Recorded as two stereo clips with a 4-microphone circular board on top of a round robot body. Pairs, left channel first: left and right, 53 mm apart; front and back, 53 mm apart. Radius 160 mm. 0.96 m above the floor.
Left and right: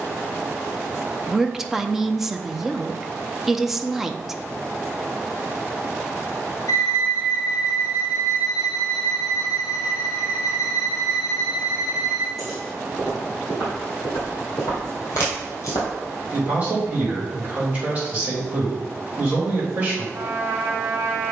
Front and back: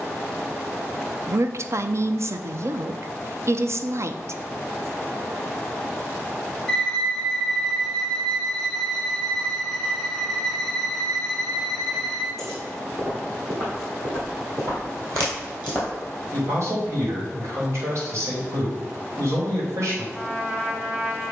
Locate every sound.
1.3 s a woman speaking: 175° right, 0.7 m
6.7 s a violin: 90° left, 0.8 m
12.4 s footsteps: 170° left, 2.5 m; by 15.9 s 125° left, 1.4 m
16.3 s a man speaking: 155° right, 2.5 m
20.1 s a trumpet: 110° right, 2.5 m